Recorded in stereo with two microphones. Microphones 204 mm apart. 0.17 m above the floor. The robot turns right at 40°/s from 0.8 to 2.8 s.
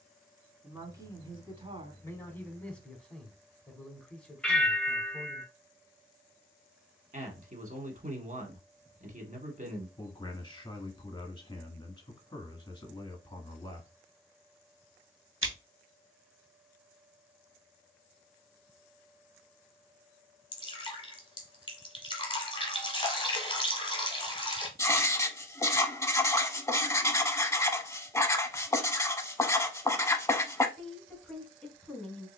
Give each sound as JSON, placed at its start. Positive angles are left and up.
{"t": 0.6, "sound": "a woman speaking", "azimuth_deg": -155, "distance_m": 1.2}
{"t": 2.0, "sound": "a man speaking", "side_deg": 15, "distance_m": 1.0}
{"t": 4.4, "sound": "a bell", "side_deg": 5, "distance_m": 1.3}
{"t": 7.1, "sound": "a man speaking", "side_deg": -40, "distance_m": 1.2}
{"t": 10.0, "sound": "a man speaking", "side_deg": 25, "distance_m": 1.2}
{"t": 15.4, "sound": "scissors", "side_deg": -75, "distance_m": 1.0}
{"t": 20.5, "sound": "dripping", "side_deg": 25, "distance_m": 1.5}
{"t": 24.8, "sound": "writing", "side_deg": 15, "distance_m": 0.6}
{"t": 30.8, "sound": "a woman speaking", "side_deg": 5, "distance_m": 1.9}